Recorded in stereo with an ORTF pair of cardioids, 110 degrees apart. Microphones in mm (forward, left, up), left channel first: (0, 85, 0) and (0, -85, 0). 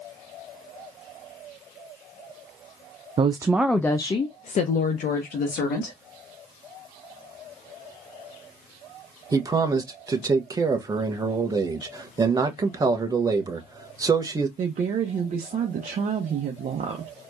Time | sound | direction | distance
3.2 | a woman speaking | 35° right | 0.5 m
9.3 | a man speaking | 20° right | 1.1 m
14.6 | a woman speaking | 45° right | 1.0 m